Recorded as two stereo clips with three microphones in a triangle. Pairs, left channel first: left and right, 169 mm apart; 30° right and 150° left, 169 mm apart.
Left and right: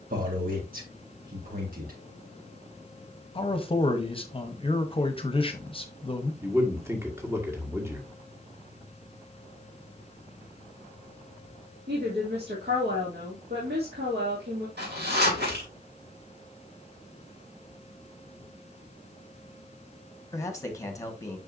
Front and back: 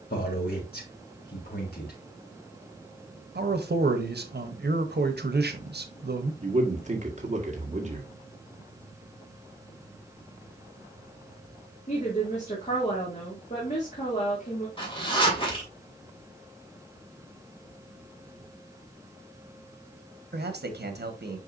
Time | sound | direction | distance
0.1 | a man speaking | 55° right | 1.7 m
3.4 | a man speaking | 145° left | 0.9 m
6.4 | a man speaking | 165° right | 1.6 m
11.9 | a woman speaking | 75° right | 2 m
14.8 | a zipper | 90° right | 3 m
20.3 | a man speaking | 160° left | 1.5 m